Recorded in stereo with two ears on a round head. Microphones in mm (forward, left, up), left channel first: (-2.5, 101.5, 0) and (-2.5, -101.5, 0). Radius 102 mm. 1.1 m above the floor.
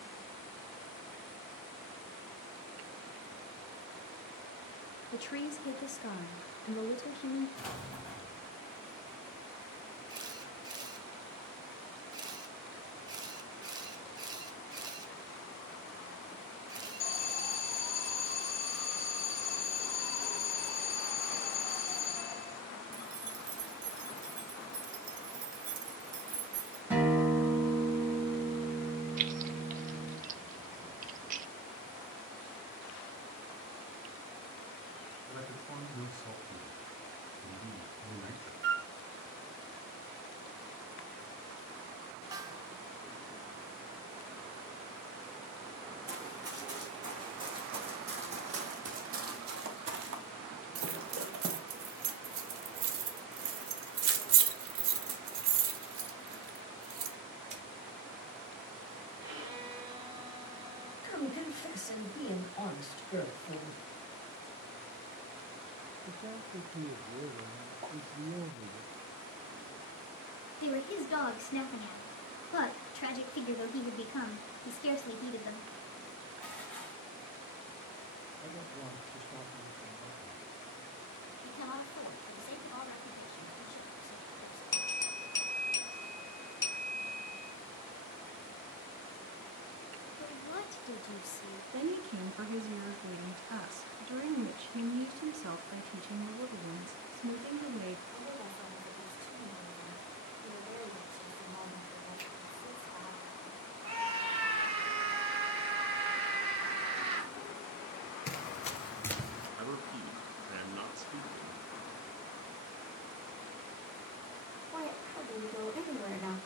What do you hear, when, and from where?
5.1 s a woman speaking: 50° left (ahead or behind), 1.0 m
7.6 s an explosion: 5° left (ahead or behind), 5.5 m
10.1 s a camera shutter: 20° right (ahead or behind), 1.1 m
17.0 s an alarm: 30° left (ahead or behind), 1.6 m
22.9 s keys jangling: 70° right (ahead or behind), 1.7 m
26.9 s a guitar: 10° right (ahead or behind), 4.5 m
29.2 s keys jangling: 35° right (ahead or behind), 0.6 m
35.3 s a man speaking: 10° left (ahead or behind), 5 m
38.6 s a flute: 50° right (ahead or behind), 0.9 m
42.3 s a snare drum: 15° right (ahead or behind), 0.7 m
46.1 s running footsteps: 15° right (ahead or behind), 5 m; by 51.6 s 45° right (ahead or behind), 2 m
50.8 s keys jangling: 65° right (ahead or behind), 2 m
57.5 s scissors: 30° right (ahead or behind), 3.5 m
59.2 s a violin: 25° right (ahead or behind), 5 m
61.0 s a woman speaking: 20° left (ahead or behind), 3.5 m
66.1 s a man speaking: 25° right (ahead or behind), 0.6 m
67.8 s a pop: 25° right (ahead or behind), 2.5 m
70.6 s a woman speaking: 65° left (ahead or behind), 1.9 m
76.4 s dishes clattering: 5° left (ahead or behind), 3.5 m
78.4 s a man speaking: centre (ahead or behind), 1.4 m
81.4 s a woman speaking: 70° left (ahead or behind), 2 m
84.7 s a bell: 15° left (ahead or behind), 3 m
90.2 s a woman speaking: 50° left (ahead or behind), 0.9 m
91.7 s a woman speaking: 65° right (ahead or behind), 1.2 m
98.1 s a woman speaking: 5° right (ahead or behind), 4 m
102.2 s a finger snap: 40° right (ahead or behind), 4.5 m
103.8 s a scream: 25° right (ahead or behind), 3.5 m
108.3 s running footsteps: 45° left (ahead or behind), 1.4 m; by 109.5 s 10° right (ahead or behind), 1.5 m
109.6 s a man speaking: 70° right (ahead or behind), 1.0 m
114.7 s a woman speaking: 10° right (ahead or behind), 3 m